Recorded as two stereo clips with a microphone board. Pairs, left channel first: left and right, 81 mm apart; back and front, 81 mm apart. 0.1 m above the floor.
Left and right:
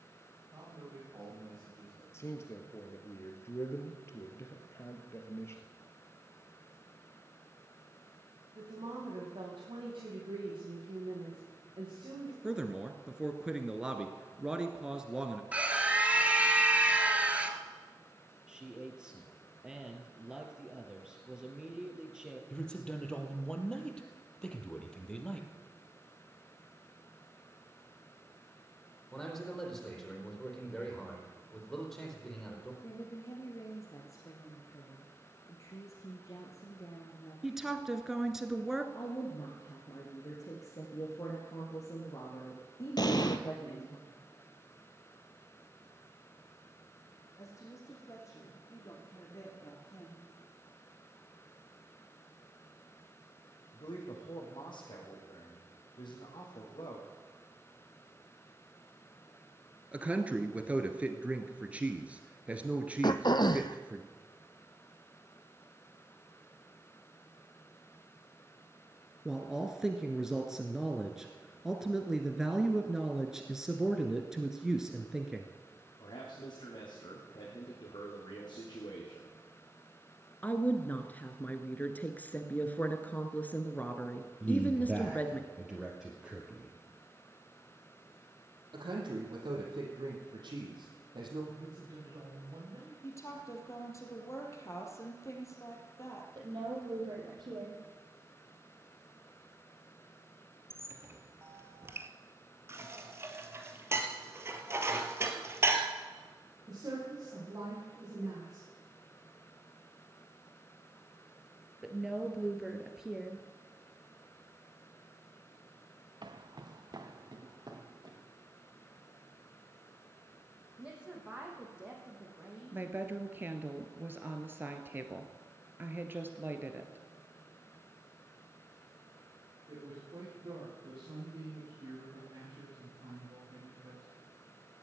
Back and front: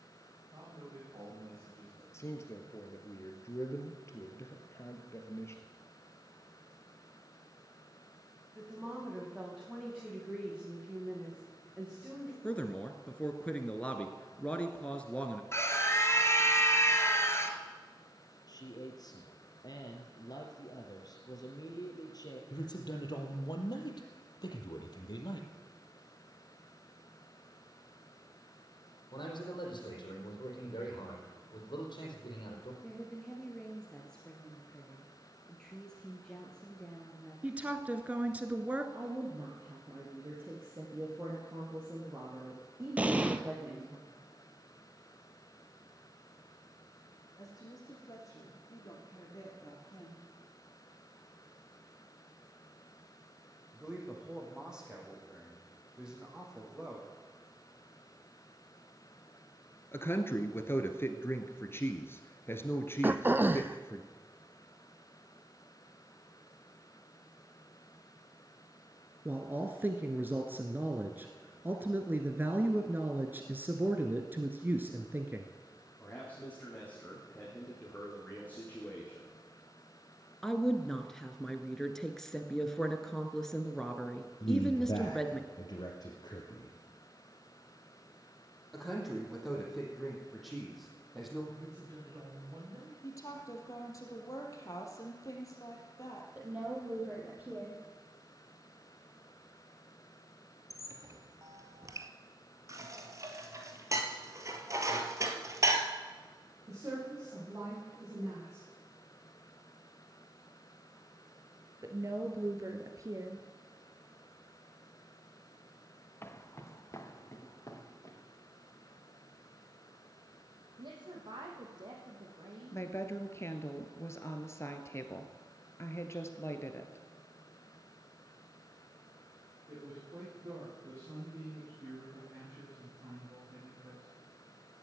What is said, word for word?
How will it all messages? It seems, therefore, that we are driven to a different kind of definition. The thermometer fell twenty-two degrees in a few minutes, and soon... Furthermore, before quitting the lobby, Roddy paused long enough. She ate some, and, like the others, was immediately changed. Parents have done it all in one night. They can do anything they like. When I was in the legislature and was working very hard, with little chance of getting out of trouble. There had been heavy rains that spring in the prairie. The trees seemed jouncing down. He talked of going to the work. I would not have my reader take Cynthia for an accomplice in the robbery, even if it had been her. As to Mister Fletcher, we don't care a bit about him. I believe the whole of Moscow will burn. There's an awful glow. A country without a fit drink for cheese has no cheese fit for... While all thinking results in knowledge, ultimately the value of knowledge is subordinate to its use in thinking. Perhaps Mister Nestor had hinted to her the real situation. I would not have my reader take Sepia for an accomplice in the robbery, Leave even Mister Redman. The directive curtain. A country without a fit drink for cheese has no reason to go on one night. He talked of going to the workhouse and things like that. But no Hoover appeared. The surface of life is a mask. But no bluebird appeared. My bedroom candle was on the side table. I had just lighted it. It was quite dark, the sun being here from ashes and time walking.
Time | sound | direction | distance
0.5 | a man speaking | 45° right | 8 m
2.1 | a man speaking | 135° left | 2 m
8.6 | a woman speaking | 80° right | 7.5 m
12.4 | a man speaking | 150° right | 1.1 m
15.5 | a scream | 155° right | 1.6 m
18.5 | a man speaking | 170° right | 2.5 m
22.5 | a man speaking | 165° left | 2.5 m
29.1 | a man speaking | 170° left | 4 m
32.8 | a woman speaking | 105° left | 1.9 m
37.4 | a woman speaking | 15° right | 1.1 m
38.9 | a woman speaking | 55° left | 3 m
43.0 | an explosion | 70° left | 1.0 m
47.4 | a woman speaking | 140° left | 6 m
53.7 | a man speaking | 80° left | 5 m
59.9 | a man speaking | 150° right | 1.5 m
63.0 | throat clearing | 65° left | 0.7 m
69.2 | a man speaking | 15° right | 1.1 m
76.0 | a man speaking | 110° left | 4.5 m
80.4 | a woman speaking | 105° left | 1.2 m
84.4 | a man speaking | 170° right | 2.5 m
88.7 | a man speaking | 90° right | 3.5 m
91.5 | a man speaking | 50° right | 8.5 m
93.0 | a woman speaking | 140° left | 3 m
96.3 | a woman speaking | 70° right | 4.5 m
100.7 | a squeak | 40° right | 1.1 m
102.7 | dishes clattering | 40° right | 1.6 m
106.7 | a woman speaking | 45° right | 8 m
111.8 | a woman speaking | 10° right | 1.7 m
116.2 | footsteps | 120° right | 0.9 m
120.8 | a woman speaking | 15° right | 5 m
122.7 | a woman speaking | 145° right | 1.6 m
129.7 | a man speaking | 50° right | 7.5 m